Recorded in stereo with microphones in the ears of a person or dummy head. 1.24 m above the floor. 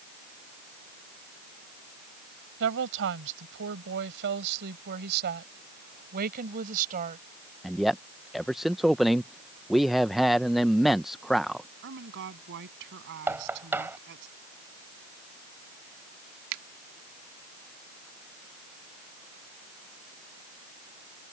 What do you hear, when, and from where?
2.6 s a woman speaking: 65° right (ahead or behind); by 7.2 s 40° right (ahead or behind)
7.6 s a man speaking: centre (ahead or behind)
11.8 s a woman speaking: 60° right (ahead or behind)
13.3 s knocking: 10° right (ahead or behind)
16.5 s a finger snap: 65° right (ahead or behind)